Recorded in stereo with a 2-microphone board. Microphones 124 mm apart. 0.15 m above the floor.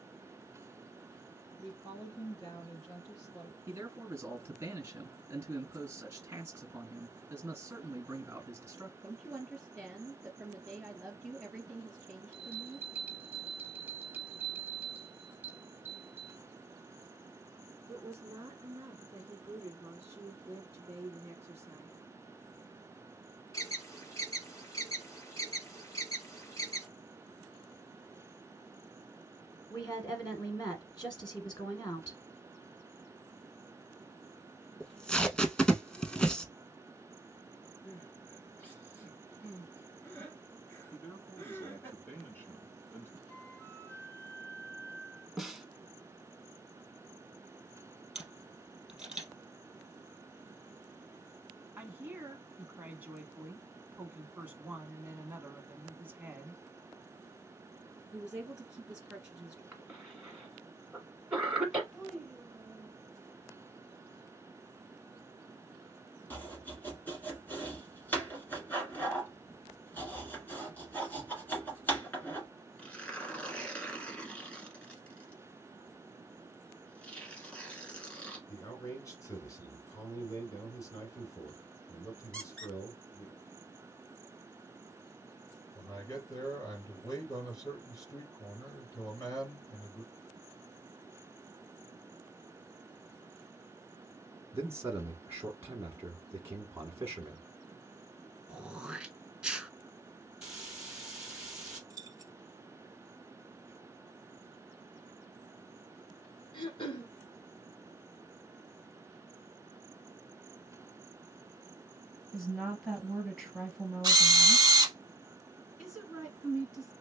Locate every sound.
1.6 s a woman speaking: 30° left (ahead or behind), 2 m
3.7 s a man speaking: 15° right (ahead or behind), 1.9 m
9.0 s a woman speaking: 10° right (ahead or behind), 2 m
12.3 s a bell: 15° right (ahead or behind), 1.8 m
17.9 s a woman speaking: 20° right (ahead or behind), 1.0 m
23.5 s an alarm: 25° left (ahead or behind), 1.4 m
29.7 s a woman speaking: 35° left (ahead or behind), 1.3 m
34.8 s tape being pulled: 5° left (ahead or behind), 0.5 m
37.9 s crying: 15° left (ahead or behind), 2 m
40.9 s a man speaking: 15° left (ahead or behind), 1.1 m
43.3 s a flute: 15° left (ahead or behind), 1.1 m
45.4 s a snare drum: centre (ahead or behind), 0.8 m
48.1 s a camera shutter: 5° right (ahead or behind), 2.5 m
51.8 s a woman speaking: 15° right (ahead or behind), 1.0 m
58.1 s a woman speaking: 5° right (ahead or behind), 2.5 m
59.7 s a cough: 5° right (ahead or behind), 1.5 m
61.9 s a child speaking: centre (ahead or behind), 2 m
66.3 s chopping: 15° left (ahead or behind), 1.5 m
72.8 s tearing paper: 10° left (ahead or behind), 1.3 m
78.5 s a man speaking: 25° left (ahead or behind), 1.4 m
82.3 s a squeak: 5° left (ahead or behind), 1.9 m
85.8 s a man speaking: 30° left (ahead or behind), 2.5 m
94.5 s a man speaking: 20° right (ahead or behind), 1.1 m
98.5 s throat clearing: 10° right (ahead or behind), 0.6 m
100.4 s frying: 5° right (ahead or behind), 1.9 m
101.9 s keys jangling: 35° right (ahead or behind), 0.8 m
106.5 s throat clearing: 45° left (ahead or behind), 0.8 m
112.3 s a woman speaking: centre (ahead or behind), 2.5 m
114.0 s a drill: 35° right (ahead or behind), 0.6 m
115.8 s a woman speaking: 5° right (ahead or behind), 2.5 m